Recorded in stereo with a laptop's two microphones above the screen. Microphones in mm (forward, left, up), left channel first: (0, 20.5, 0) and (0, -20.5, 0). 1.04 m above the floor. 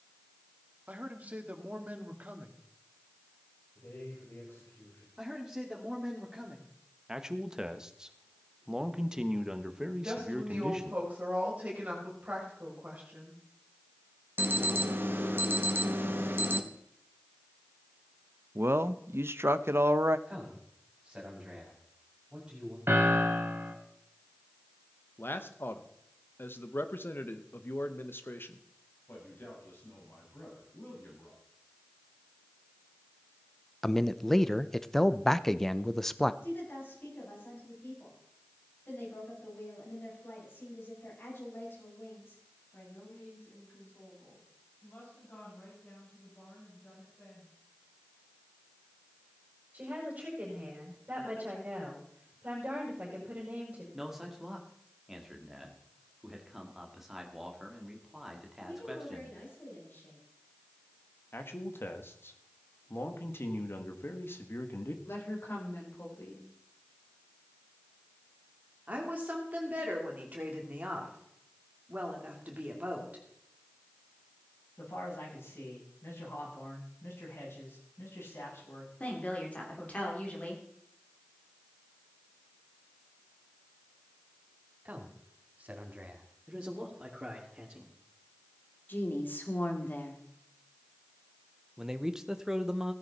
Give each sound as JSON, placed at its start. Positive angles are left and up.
{"t": 0.9, "sound": "a man speaking", "side_deg": -40, "distance_m": 2.0}
{"t": 3.8, "sound": "a man speaking", "side_deg": 75, "distance_m": 6.0}
{"t": 5.2, "sound": "a man speaking", "side_deg": -15, "distance_m": 2.5}
{"t": 7.1, "sound": "a man speaking", "side_deg": -15, "distance_m": 1.4}
{"t": 10.0, "sound": "a woman speaking", "side_deg": -35, "distance_m": 4.5}
{"t": 14.4, "sound": "an alarm", "side_deg": -60, "distance_m": 1.3}
{"t": 18.6, "sound": "a man speaking", "side_deg": -80, "distance_m": 0.6}
{"t": 20.3, "sound": "a man speaking", "side_deg": -20, "distance_m": 5.5}
{"t": 22.9, "sound": "a piano", "side_deg": -65, "distance_m": 2.0}
{"t": 25.2, "sound": "a man speaking", "side_deg": 60, "distance_m": 1.0}
{"t": 29.1, "sound": "a man speaking", "side_deg": 70, "distance_m": 5.5}
{"t": 33.8, "sound": "a man speaking", "side_deg": 5, "distance_m": 0.7}
{"t": 36.4, "sound": "a woman speaking", "side_deg": 60, "distance_m": 8.0}
{"t": 42.7, "sound": "a woman speaking", "side_deg": 60, "distance_m": 8.0}
{"t": 44.8, "sound": "a woman speaking", "side_deg": 40, "distance_m": 8.0}
{"t": 49.7, "sound": "a woman speaking", "side_deg": -45, "distance_m": 5.0}
{"t": 53.9, "sound": "a man speaking", "side_deg": -5, "distance_m": 1.8}
{"t": 58.6, "sound": "a woman speaking", "side_deg": 60, "distance_m": 7.5}
{"t": 61.3, "sound": "a man speaking", "side_deg": 65, "distance_m": 1.5}
{"t": 65.0, "sound": "a woman speaking", "side_deg": 85, "distance_m": 4.0}
{"t": 68.9, "sound": "a woman speaking", "side_deg": -40, "distance_m": 2.5}
{"t": 74.8, "sound": "a man speaking", "side_deg": 90, "distance_m": 8.0}
{"t": 79.0, "sound": "a woman speaking", "side_deg": 35, "distance_m": 3.0}
{"t": 84.8, "sound": "a man speaking", "side_deg": -45, "distance_m": 3.5}
{"t": 86.5, "sound": "a man speaking", "side_deg": -20, "distance_m": 2.5}
{"t": 88.9, "sound": "a woman speaking", "side_deg": 50, "distance_m": 2.5}
{"t": 91.8, "sound": "a man speaking", "side_deg": -15, "distance_m": 0.7}